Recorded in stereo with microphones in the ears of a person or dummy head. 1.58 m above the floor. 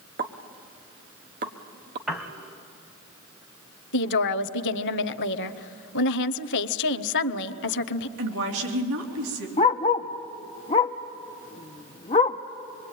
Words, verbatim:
Theodora was beginning a minute later, when the handsome face changed suddenly as her companion. And why should he not be sick?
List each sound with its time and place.
0.2 s a pop: 50° right (ahead or behind), 1.3 m
2.1 s a piano: centre (ahead or behind), 2.5 m
3.9 s a woman speaking: 70° left (ahead or behind), 0.7 m
8.2 s a woman speaking: 85° right, 3 m
9.6 s a dog barking: 25° left (ahead or behind), 1.0 m